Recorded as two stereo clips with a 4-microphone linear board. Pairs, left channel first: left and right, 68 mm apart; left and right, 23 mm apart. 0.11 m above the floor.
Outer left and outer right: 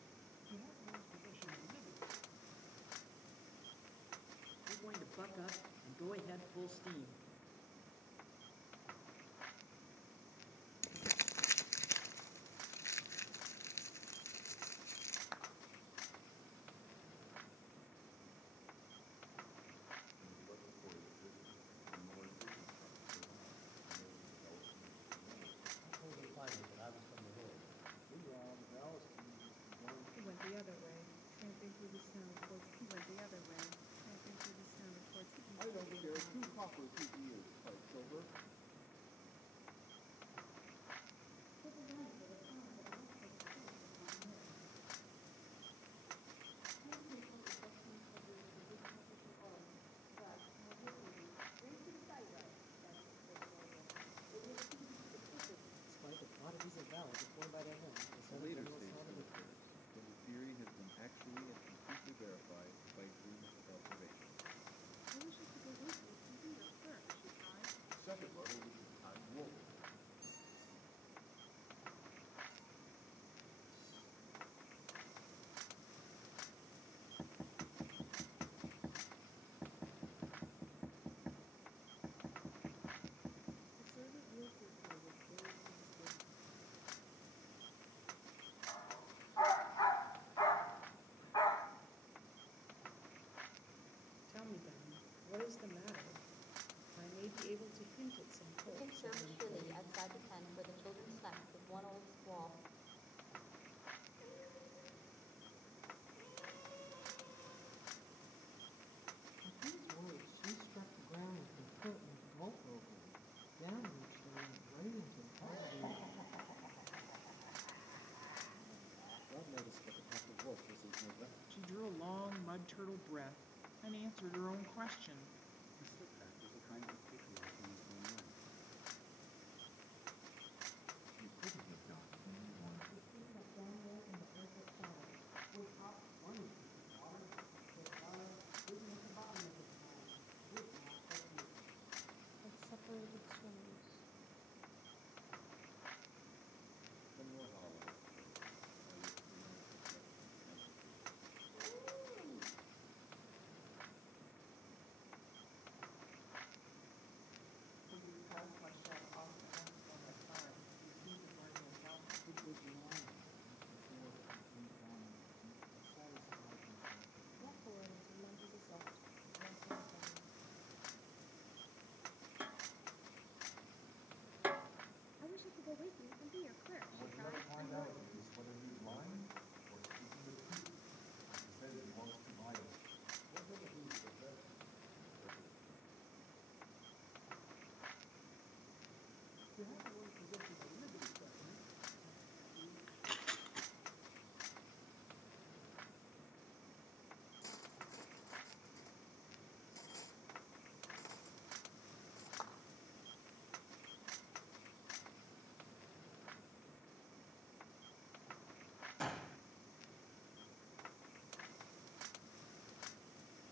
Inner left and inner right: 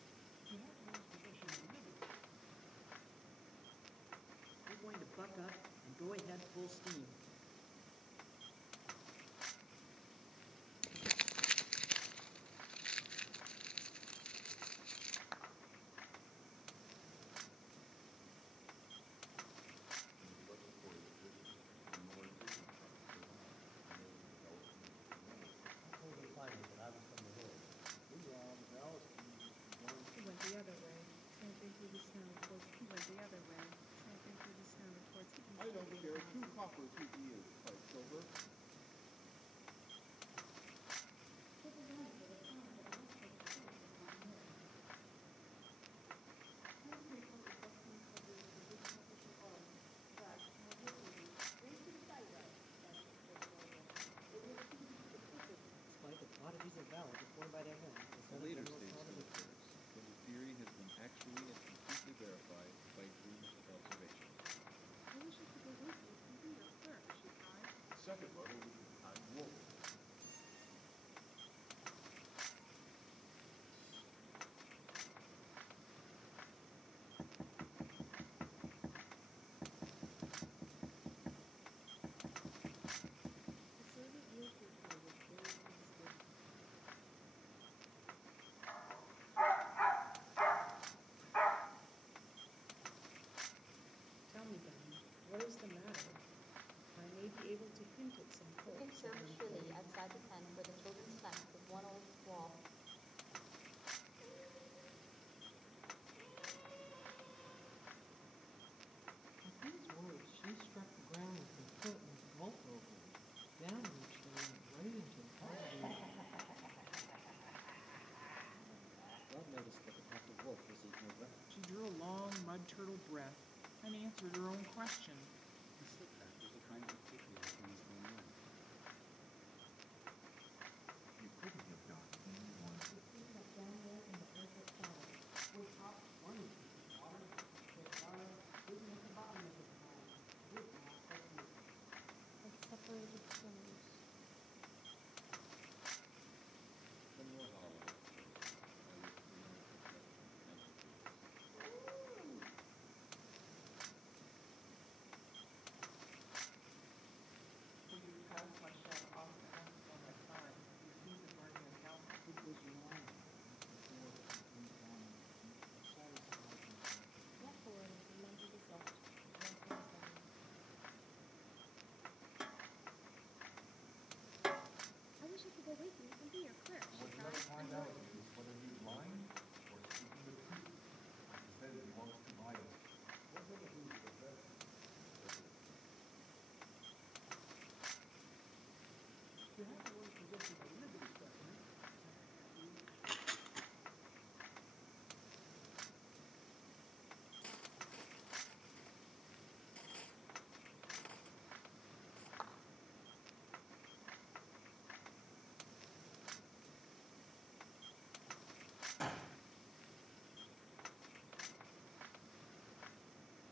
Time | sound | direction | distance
0.5 | a man speaking | 20° right (ahead or behind) | 2 m
2.0 | a snare drum | 35° left (ahead or behind) | 4.5 m
4.7 | a man speaking | 15° left (ahead or behind) | 1.8 m
10.8 | crumpling | 45° left (ahead or behind) | 0.5 m
15.3 | a clap | 5° right (ahead or behind) | 1.5 m
20.2 | a man speaking | 60° left (ahead or behind) | 7 m
25.8 | a man speaking | 5° right (ahead or behind) | 5 m
28.1 | a man speaking | 75° left (ahead or behind) | 4 m
30.1 | a woman speaking | 10° left (ahead or behind) | 2 m
32.8 | a woman speaking | 25° left (ahead or behind) | 1.2 m
35.6 | a man speaking | 50° left (ahead or behind) | 2.5 m
41.6 | a woman speaking | 25° left (ahead or behind) | 8 m
46.8 | a woman speaking | 70° left (ahead or behind) | 9.5 m
51.6 | a woman speaking | 10° left (ahead or behind) | 4 m
55.9 | a man speaking | 60° left (ahead or behind) | 3 m
58.3 | a man speaking | 40° left (ahead or behind) | 1.4 m
65.1 | a woman speaking | 25° left (ahead or behind) | 1.7 m
67.9 | a man speaking | 35° left (ahead or behind) | 4.5 m
70.2 | a squeak | 80° left | 7.5 m
77.2 | knocking | 5° right (ahead or behind) | 1.6 m
83.8 | a woman speaking | 15° left (ahead or behind) | 1.7 m
88.7 | a dog barking | 85° left | 4 m
94.3 | a woman speaking | 5° right (ahead or behind) | 2.5 m
98.7 | a woman speaking | 15° left (ahead or behind) | 3 m
104.2 | singing | 30° left (ahead or behind) | 1.4 m
109.4 | a woman speaking | 55° left (ahead or behind) | 3.5 m
115.4 | laughter | 70° left (ahead or behind) | 6 m
119.3 | a man speaking | 35° left (ahead or behind) | 3.5 m
121.5 | a woman speaking | 10° left (ahead or behind) | 1.1 m
125.8 | a man speaking | 30° left (ahead or behind) | 1.9 m
131.2 | a man speaking | 75° left (ahead or behind) | 4.5 m
132.9 | a woman speaking | 75° left (ahead or behind) | 8.5 m
135.8 | a man speaking | 75° left (ahead or behind) | 10 m
142.4 | a woman speaking | 70° left (ahead or behind) | 3.5 m
147.2 | a man speaking | 30° left (ahead or behind) | 2.0 m
151.5 | a cat meowing | 40° left (ahead or behind) | 5.5 m
157.9 | a woman speaking | 80° left | 8.5 m
162.3 | a man speaking | 35° left (ahead or behind) | 3.5 m
167.4 | a woman speaking | 65° left (ahead or behind) | 3 m
169.7 | a cupboard door | 25° right (ahead or behind) | 0.6 m
175.2 | a woman speaking | 30° left (ahead or behind) | 1.6 m
176.9 | a man speaking | 75° left (ahead or behind) | 7.5 m
183.3 | a man speaking | 15° right (ahead or behind) | 10 m
189.6 | a man speaking | 65° left (ahead or behind) | 5 m
192.9 | tearing paper | 10° left (ahead or behind) | 1.1 m
197.4 | cutlery clinking | 55° left (ahead or behind) | 1.3 m
202.4 | a clap | 65° left (ahead or behind) | 3.5 m
209.0 | a gunshot | 10° left (ahead or behind) | 2.5 m